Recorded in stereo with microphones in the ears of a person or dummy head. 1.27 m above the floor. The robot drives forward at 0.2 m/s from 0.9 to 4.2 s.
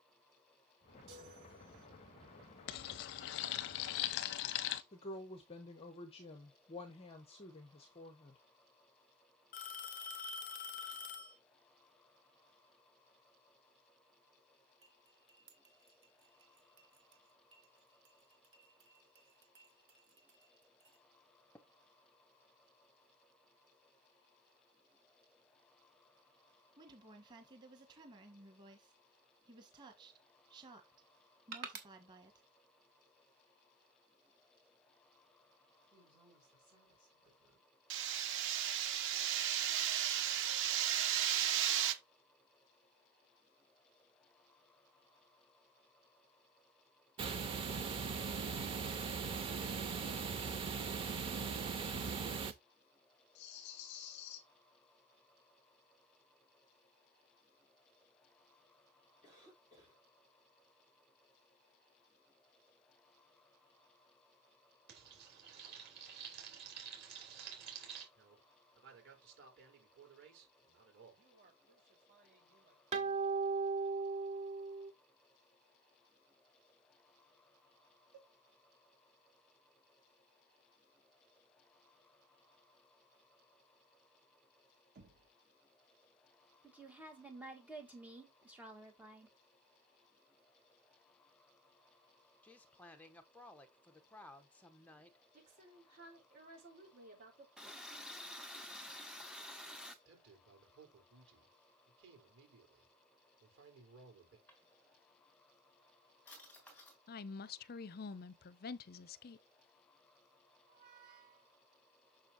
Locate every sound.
1.1 s a chime: 65° right (ahead or behind), 5 m
2.7 s frying: 50° left (ahead or behind), 0.7 m
4.9 s a woman speaking: 25° left (ahead or behind), 0.9 m
9.5 s a phone ringing: 40° left (ahead or behind), 0.7 m
14.8 s cutlery clinking: 65° right (ahead or behind), 1.3 m
21.6 s tapping: 10° left (ahead or behind), 0.7 m
26.8 s a woman speaking: 30° right (ahead or behind), 1.2 m
31.5 s crushing: 55° right (ahead or behind), 1.2 m
35.9 s a woman speaking: 15° right (ahead or behind), 5.5 m
37.9 s hammering: 75° right (ahead or behind), 1.0 m
47.2 s a hiss: 30° right (ahead or behind), 0.7 m
53.4 s a rattle: 55° left (ahead or behind), 1.5 m
59.2 s a cough: 25° right (ahead or behind), 3.5 m
64.9 s frying: 60° right (ahead or behind), 3 m
68.2 s a man speaking: 70° right (ahead or behind), 4 m
71.1 s a man speaking: 50° right (ahead or behind), 4.5 m
72.9 s a guitar: 30° right (ahead or behind), 1.3 m
78.1 s a cowbell: 50° right (ahead or behind), 3.5 m
85.0 s knocking: 55° right (ahead or behind), 1.8 m
86.6 s a woman speaking: 10° right (ahead or behind), 1.5 m
92.4 s a woman speaking: 10° left (ahead or behind), 0.9 m
95.3 s a woman speaking: 50° right (ahead or behind), 4 m
97.6 s a running tap: centre (ahead or behind), 0.9 m
100.0 s a man speaking: 70° right (ahead or behind), 4 m
104.5 s a drawer: 10° left (ahead or behind), 3.5 m
107.1 s a woman speaking: 40° left (ahead or behind), 0.6 m
110.7 s a squeak: 45° right (ahead or behind), 1.5 m